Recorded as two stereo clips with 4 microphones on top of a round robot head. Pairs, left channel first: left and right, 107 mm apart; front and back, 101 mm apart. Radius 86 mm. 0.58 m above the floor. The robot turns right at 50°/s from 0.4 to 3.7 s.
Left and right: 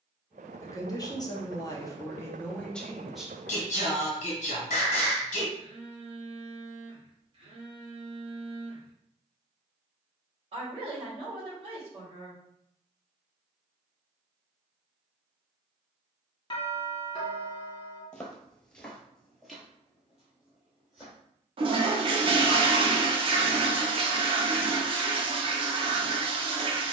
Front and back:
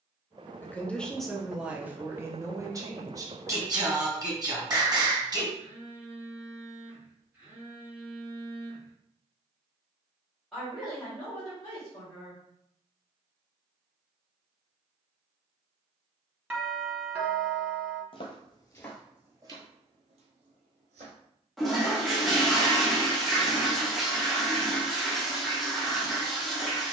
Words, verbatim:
The conditions of her life were in no way changed. Good job, good job. Good. I really had no other place for her.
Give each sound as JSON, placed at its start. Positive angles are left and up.
{"t": 0.6, "sound": "a woman speaking", "azimuth_deg": 60, "distance_m": 1.0}
{"t": 3.5, "sound": "singing", "azimuth_deg": 120, "distance_m": 1.8}
{"t": 5.5, "sound": "a phone buzzing", "azimuth_deg": -105, "distance_m": 1.2}
{"t": 10.5, "sound": "a woman speaking", "azimuth_deg": -80, "distance_m": 2.0}
{"t": 16.5, "sound": "a doorbell", "azimuth_deg": 120, "distance_m": 1.5}
{"t": 18.1, "sound": "footsteps", "azimuth_deg": 10, "distance_m": 0.8}
{"t": 21.6, "sound": "a toilet flushing", "azimuth_deg": -90, "distance_m": 0.7}